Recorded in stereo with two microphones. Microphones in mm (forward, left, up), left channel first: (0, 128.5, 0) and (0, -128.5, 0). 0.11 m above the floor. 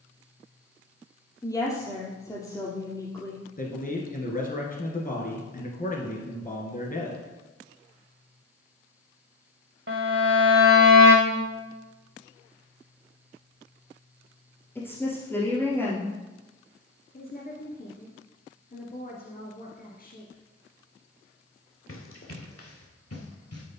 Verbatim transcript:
Yes, sir, said Sylvia meekly. They believed in the resurrection of the body and accordingly embalmed their dead. It's Miss Flitty ringing. It has never been painted, and the boards are all worked out of shape.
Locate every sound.
1.4 s a woman speaking: 15° left (ahead or behind), 3 m
3.6 s a man speaking: 35° left (ahead or behind), 2.0 m
9.9 s a violin: 50° right (ahead or behind), 1.6 m
14.8 s a woman speaking: 10° left (ahead or behind), 2.0 m
17.1 s a woman speaking: 35° left (ahead or behind), 1.6 m
21.9 s running footsteps: 55° left (ahead or behind), 2 m; by 23.6 s 70° left (ahead or behind), 3 m